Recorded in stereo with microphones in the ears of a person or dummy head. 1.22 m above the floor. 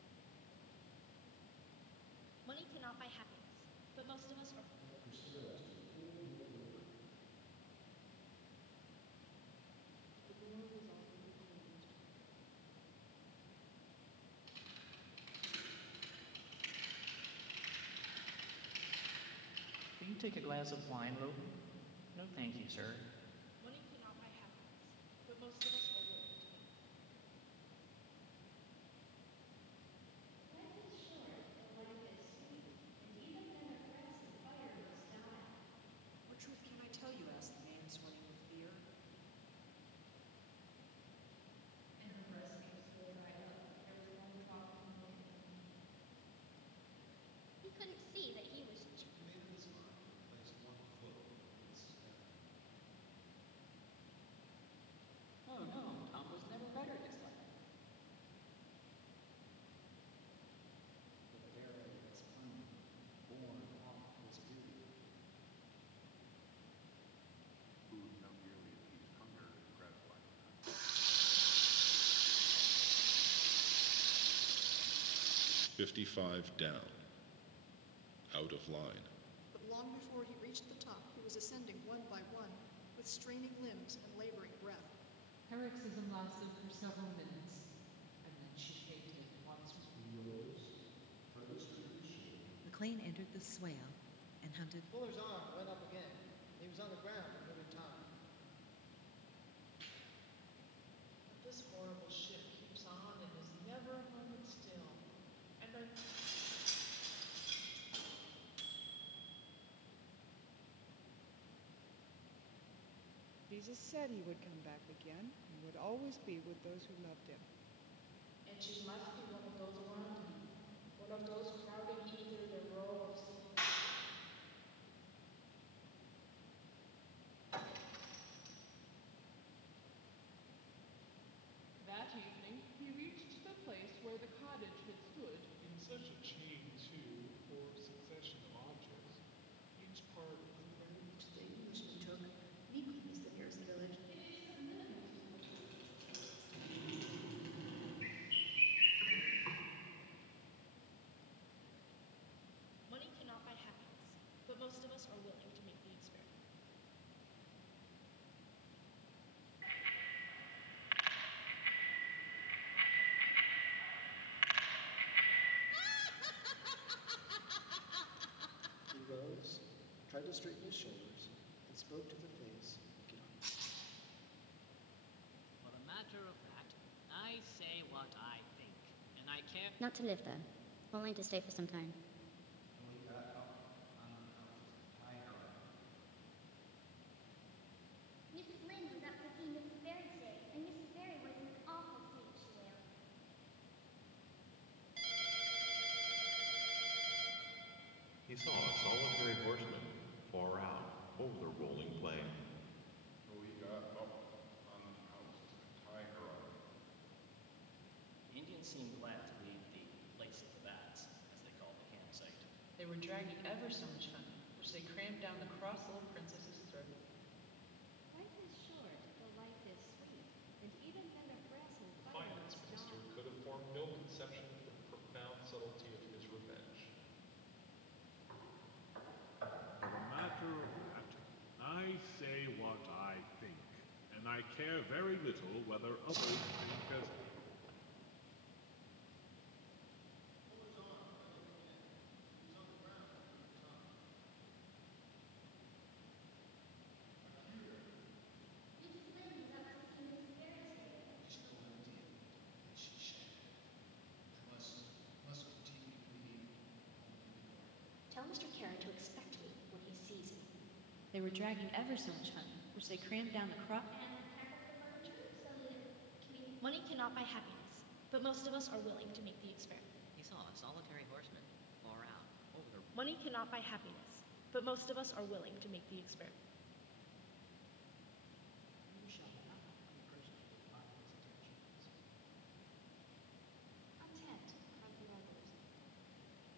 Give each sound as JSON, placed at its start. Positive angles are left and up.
{"t": 2.5, "sound": "a woman speaking", "side_deg": 25, "distance_m": 1.3}
{"t": 4.7, "sound": "a man speaking", "side_deg": -75, "distance_m": 8.0}
{"t": 10.2, "sound": "a woman speaking", "side_deg": -30, "distance_m": 3.0}
{"t": 14.5, "sound": "typing on a keyboard", "side_deg": -20, "distance_m": 5.0}
{"t": 20.0, "sound": "a man speaking", "side_deg": -15, "distance_m": 1.5}
{"t": 23.6, "sound": "a woman speaking", "side_deg": -50, "distance_m": 2.5}
{"t": 25.6, "sound": "a microwave", "side_deg": -25, "distance_m": 3.5}
{"t": 30.5, "sound": "a woman speaking", "side_deg": -40, "distance_m": 5.5}
{"t": 36.3, "sound": "a woman speaking", "side_deg": -75, "distance_m": 3.0}
{"t": 42.0, "sound": "a woman speaking", "side_deg": -55, "distance_m": 10.0}
{"t": 47.6, "sound": "a woman speaking", "side_deg": -20, "distance_m": 3.0}
{"t": 49.1, "sound": "a man speaking", "side_deg": -60, "distance_m": 6.5}
{"t": 55.5, "sound": "a man speaking", "side_deg": 25, "distance_m": 2.5}
{"t": 61.3, "sound": "a man speaking", "side_deg": -35, "distance_m": 3.5}
{"t": 67.9, "sound": "a man speaking", "side_deg": 15, "distance_m": 2.5}
{"t": 70.6, "sound": "a running tap", "side_deg": -50, "distance_m": 0.5}
{"t": 75.8, "sound": "a man speaking", "side_deg": -35, "distance_m": 0.7}
{"t": 79.5, "sound": "a woman speaking", "side_deg": 65, "distance_m": 1.1}
{"t": 85.5, "sound": "a woman speaking", "side_deg": -60, "distance_m": 2.0}
{"t": 89.9, "sound": "a man speaking", "side_deg": -75, "distance_m": 7.5}
{"t": 92.7, "sound": "a woman speaking", "side_deg": 40, "distance_m": 0.7}
{"t": 94.9, "sound": "a man speaking", "side_deg": 25, "distance_m": 2.0}
{"t": 99.6, "sound": "a crack", "side_deg": -35, "distance_m": 4.0}
{"t": 101.3, "sound": "a woman speaking", "side_deg": -20, "distance_m": 5.5}
{"t": 106.0, "sound": "dishes clattering", "side_deg": -70, "distance_m": 5.0}
{"t": 108.6, "sound": "a microwave", "side_deg": -65, "distance_m": 2.5}
{"t": 113.5, "sound": "a woman speaking", "side_deg": -30, "distance_m": 0.6}
{"t": 118.5, "sound": "a woman speaking", "side_deg": 0, "distance_m": 5.5}
{"t": 123.6, "sound": "a clap", "side_deg": 15, "distance_m": 2.5}
{"t": 127.5, "sound": "a clink", "side_deg": -15, "distance_m": 2.0}
{"t": 131.8, "sound": "a woman speaking", "side_deg": -20, "distance_m": 1.4}
{"t": 135.6, "sound": "a man speaking", "side_deg": -30, "distance_m": 3.5}
{"t": 140.6, "sound": "a woman speaking", "side_deg": -55, "distance_m": 3.0}
{"t": 144.1, "sound": "a woman speaking", "side_deg": -45, "distance_m": 9.5}
{"t": 145.4, "sound": "dripping", "side_deg": -50, "distance_m": 8.5}
{"t": 148.0, "sound": "a bird", "side_deg": 15, "distance_m": 3.5}
{"t": 152.9, "sound": "a woman speaking", "side_deg": 40, "distance_m": 1.7}
{"t": 159.6, "sound": "a bicycle bell", "side_deg": -20, "distance_m": 2.5}
{"t": 165.7, "sound": "laughter", "side_deg": 25, "distance_m": 1.6}
{"t": 168.9, "sound": "a man speaking", "side_deg": 15, "distance_m": 2.5}
{"t": 173.4, "sound": "tearing paper", "side_deg": -55, "distance_m": 4.5}
{"t": 175.6, "sound": "a man speaking", "side_deg": 75, "distance_m": 0.8}
{"t": 179.8, "sound": "a woman speaking", "side_deg": -10, "distance_m": 0.6}
{"t": 182.8, "sound": "a man speaking", "side_deg": -60, "distance_m": 6.5}
{"t": 188.3, "sound": "a woman speaking", "side_deg": -10, "distance_m": 3.0}
{"t": 195.0, "sound": "a ringtone", "side_deg": -70, "distance_m": 6.0}
{"t": 198.3, "sound": "a man speaking", "side_deg": 45, "distance_m": 1.8}
{"t": 203.3, "sound": "a man speaking", "side_deg": -10, "distance_m": 4.0}
{"t": 208.3, "sound": "a man speaking", "side_deg": -55, "distance_m": 2.0}
{"t": 212.8, "sound": "a woman speaking", "side_deg": -10, "distance_m": 4.0}
{"t": 218.1, "sound": "a woman speaking", "side_deg": -65, "distance_m": 1.5}
{"t": 222.0, "sound": "a man speaking", "side_deg": -5, "distance_m": 5.5}
{"t": 228.3, "sound": "knocking", "side_deg": -70, "distance_m": 5.5}
{"t": 229.8, "sound": "a man speaking", "side_deg": 60, "distance_m": 0.7}
{"t": 236.1, "sound": "an explosion", "side_deg": -20, "distance_m": 0.9}
{"t": 240.5, "sound": "a man speaking", "side_deg": -70, "distance_m": 7.5}
{"t": 247.2, "sound": "a man speaking", "side_deg": -60, "distance_m": 9.0}
{"t": 248.8, "sound": "a woman speaking", "side_deg": -55, "distance_m": 7.5}
{"t": 251.2, "sound": "a man speaking", "side_deg": -55, "distance_m": 7.0}
{"t": 258.1, "sound": "a woman speaking", "side_deg": -20, "distance_m": 4.0}
{"t": 261.1, "sound": "a woman speaking", "side_deg": -35, "distance_m": 1.6}
{"t": 263.9, "sound": "a woman speaking", "side_deg": -30, "distance_m": 8.5}
{"t": 266.6, "sound": "a woman speaking", "side_deg": -60, "distance_m": 1.7}
{"t": 270.2, "sound": "a man speaking", "side_deg": -55, "distance_m": 1.2}
{"t": 272.9, "sound": "a woman speaking", "side_deg": 10, "distance_m": 0.8}
{"t": 278.9, "sound": "a man speaking", "side_deg": -85, "distance_m": 3.5}
{"t": 284.0, "sound": "a woman speaking", "side_deg": -90, "distance_m": 3.5}